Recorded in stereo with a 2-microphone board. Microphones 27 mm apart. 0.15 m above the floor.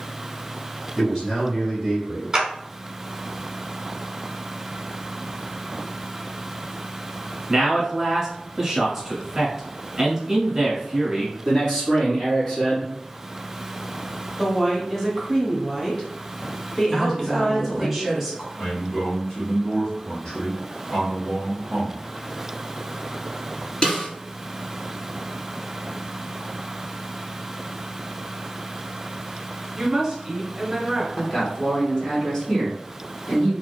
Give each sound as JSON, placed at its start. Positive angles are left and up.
{"t": 1.0, "sound": "a man speaking", "side_deg": 25, "distance_m": 1.4}
{"t": 2.3, "sound": "a clap", "side_deg": -25, "distance_m": 0.9}
{"t": 7.5, "sound": "a man speaking", "side_deg": -15, "distance_m": 1.3}
{"t": 11.4, "sound": "a man speaking", "side_deg": 20, "distance_m": 1.6}
{"t": 14.4, "sound": "a woman speaking", "side_deg": 15, "distance_m": 1.1}
{"t": 16.9, "sound": "a woman speaking", "side_deg": -5, "distance_m": 1.0}
{"t": 18.6, "sound": "a man speaking", "side_deg": 25, "distance_m": 1.5}
{"t": 23.8, "sound": "a snare drum", "side_deg": 25, "distance_m": 1.9}
{"t": 29.7, "sound": "a woman speaking", "side_deg": -20, "distance_m": 1.1}
{"t": 31.2, "sound": "a man speaking", "side_deg": 25, "distance_m": 1.4}